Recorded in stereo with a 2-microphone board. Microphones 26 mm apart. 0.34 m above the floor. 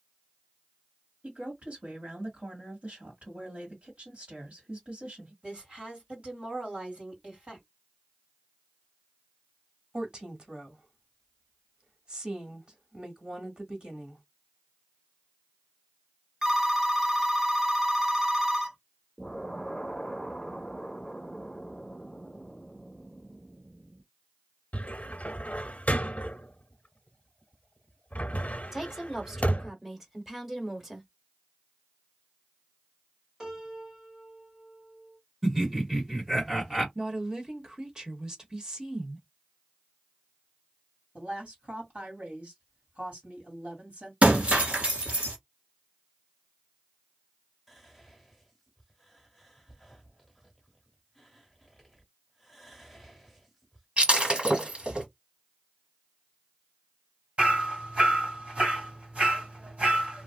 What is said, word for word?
He groped his way round the corner of the shop to where lay the kitchen stairs, whose position he... This has a demoralizing effect. Fourteenth row. Seamed, make one at the beginning. Take some lobster or crab meat and pound in a mortar. Not a living creature was to be seen. The last crop I raised cost me eleven cents.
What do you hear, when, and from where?
1.2 s a woman speaking: 55° right (ahead or behind), 1.7 m
5.4 s a woman speaking: 50° right (ahead or behind), 2 m
9.9 s a woman speaking: 35° right (ahead or behind), 1.5 m
16.4 s a phone ringing: 25° right (ahead or behind), 0.8 m
19.2 s an explosion: 20° left (ahead or behind), 1.2 m
24.7 s a cupboard door: 65° left (ahead or behind), 0.5 m
28.7 s a woman speaking: 10° right (ahead or behind), 1.1 m
33.4 s a piano: 30° right (ahead or behind), 1.7 m
35.4 s laughter: 20° right (ahead or behind), 1.3 m
37.0 s a woman speaking: 30° right (ahead or behind), 0.9 m
41.1 s a woman speaking: 60° right (ahead or behind), 2 m
44.2 s breaking glass: 60° right (ahead or behind), 1.5 m
47.7 s whispering: centre (ahead or behind), 1.1 m
54.0 s breaking glass: 40° right (ahead or behind), 1.6 m
57.4 s hammering: 55° right (ahead or behind), 2 m